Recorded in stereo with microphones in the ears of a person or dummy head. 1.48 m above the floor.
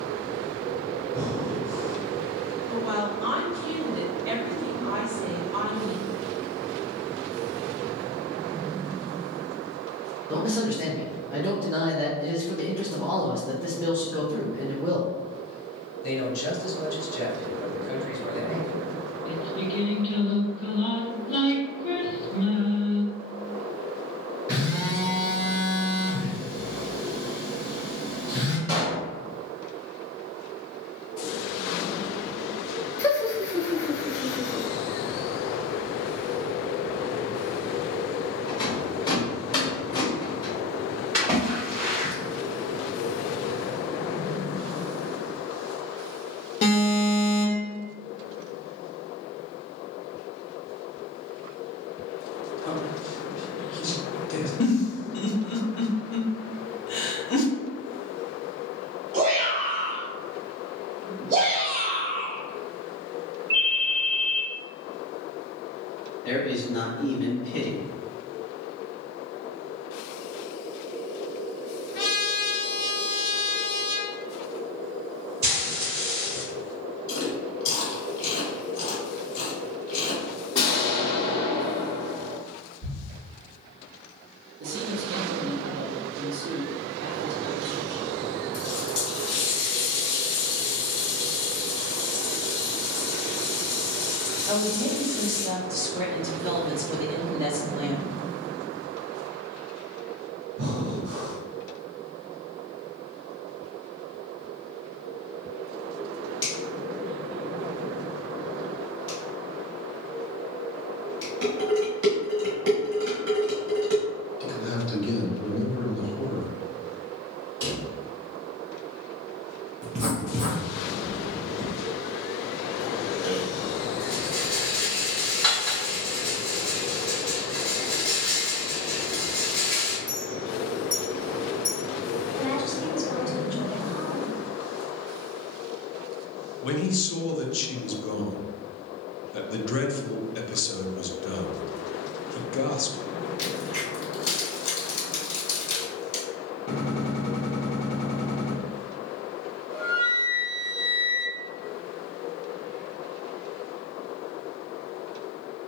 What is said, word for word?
For while I'm candid, everything I say I mean. Don't misunderstand me. I don't deny that it is for the interest of all of us that this bill should go through, and it will. They know just as much as Jeff did about the countries where they make it. It's beginning to look a lot like Christmas. There is not even pity. I will be taking some stuff to squirt into filaments for the incandescent lamp. Laughed again, remembering the horror. When he saw that she was gone, that the dreadful episode was done, he gasped.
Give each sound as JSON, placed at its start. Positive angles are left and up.
{"t": 1.1, "sound": "breathing", "side_deg": -10, "distance_m": 0.6}
{"t": 2.7, "sound": "a woman speaking", "side_deg": -15, "distance_m": 1.6}
{"t": 10.3, "sound": "a man speaking", "side_deg": -5, "distance_m": 0.7}
{"t": 16.0, "sound": "a man speaking", "side_deg": 60, "distance_m": 1.7}
{"t": 19.2, "sound": "singing", "side_deg": 40, "distance_m": 1.4}
{"t": 24.5, "sound": "a phone buzzing", "side_deg": -10, "distance_m": 1.7}
{"t": 28.7, "sound": "a pop", "side_deg": -20, "distance_m": 1.7}
{"t": 33.0, "sound": "laughter", "side_deg": 20, "distance_m": 0.7}
{"t": 38.5, "sound": "a rattle", "side_deg": 20, "distance_m": 0.7}
{"t": 41.1, "sound": "a splash", "side_deg": -10, "distance_m": 1.6}
{"t": 46.6, "sound": "an alarm", "side_deg": 40, "distance_m": 1.3}
{"t": 52.6, "sound": "a man speaking", "side_deg": 50, "distance_m": 1.5}
{"t": 54.6, "sound": "a giggle", "side_deg": 70, "distance_m": 0.8}
{"t": 59.1, "sound": "a shout", "side_deg": -40, "distance_m": 1.2}
{"t": 63.5, "sound": "a ringtone", "side_deg": -55, "distance_m": 0.9}
{"t": 66.2, "sound": "a man speaking", "side_deg": 60, "distance_m": 1.5}
{"t": 71.9, "sound": "a trumpet", "side_deg": 50, "distance_m": 1.5}
{"t": 75.4, "sound": "frying", "side_deg": -55, "distance_m": 0.9}
{"t": 77.1, "sound": "chewing", "side_deg": 55, "distance_m": 1.9}
{"t": 80.5, "sound": "an explosion", "side_deg": 40, "distance_m": 1.7}
{"t": 82.8, "sound": "a thud", "side_deg": 50, "distance_m": 1.8}
{"t": 84.6, "sound": "a man speaking", "side_deg": -65, "distance_m": 0.7}
{"t": 88.5, "sound": "a running tap", "side_deg": 40, "distance_m": 1.2}
{"t": 94.5, "sound": "a woman speaking", "side_deg": -10, "distance_m": 1.7}
{"t": 100.6, "sound": "breathing", "side_deg": -75, "distance_m": 1.3}
{"t": 106.4, "sound": "a finger snap", "side_deg": 25, "distance_m": 1.6}
{"t": 111.4, "sound": "dishes clattering", "side_deg": -65, "distance_m": 1.2}
{"t": 114.4, "sound": "a man speaking", "side_deg": 45, "distance_m": 1.8}
{"t": 117.6, "sound": "a drawer", "side_deg": -10, "distance_m": 1.8}
{"t": 119.8, "sound": "writing", "side_deg": -35, "distance_m": 0.6}
{"t": 123.2, "sound": "a rattle", "side_deg": 10, "distance_m": 1.2}
{"t": 130.1, "sound": "a clink", "side_deg": -5, "distance_m": 1.5}
{"t": 132.3, "sound": "a woman speaking", "side_deg": 55, "distance_m": 1.8}
{"t": 136.6, "sound": "a man speaking", "side_deg": 70, "distance_m": 0.6}
{"t": 143.4, "sound": "a crack", "side_deg": 45, "distance_m": 1.8}
{"t": 146.7, "sound": "a gunshot", "side_deg": 40, "distance_m": 1.2}
{"t": 149.7, "sound": "a flute", "side_deg": -55, "distance_m": 0.7}